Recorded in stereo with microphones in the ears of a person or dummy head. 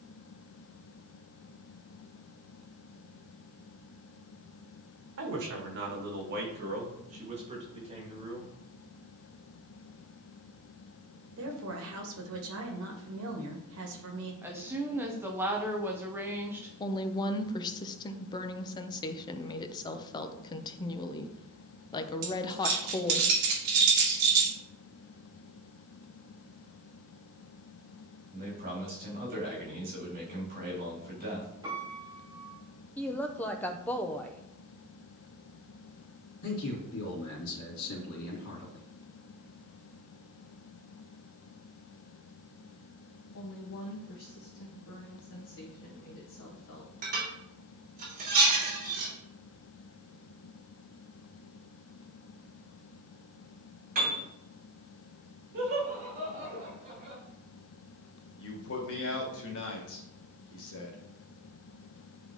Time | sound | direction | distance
5.2 | a man speaking | 70° right (ahead or behind) | 1.6 m
11.4 | a woman speaking | 70° right (ahead or behind) | 1.5 m
14.4 | a woman speaking | 15° right (ahead or behind) | 0.8 m
16.8 | a woman speaking | 25° left (ahead or behind) | 0.7 m
22.2 | keys jangling | 55° right (ahead or behind) | 1.4 m
28.3 | a man speaking | 45° right (ahead or behind) | 3.5 m
31.6 | a piano | 25° right (ahead or behind) | 1.9 m
33.0 | a woman speaking | 10° left (ahead or behind) | 0.7 m
36.4 | a man speaking | 80° left | 2.5 m
43.3 | a woman speaking | 65° left (ahead or behind) | 1.4 m
47.0 | dishes clattering | 50° right (ahead or behind) | 2 m
54.0 | a piano | 40° right (ahead or behind) | 2.5 m
55.5 | laughter | 45° right (ahead or behind) | 3 m
58.4 | a man speaking | 65° left (ahead or behind) | 1.2 m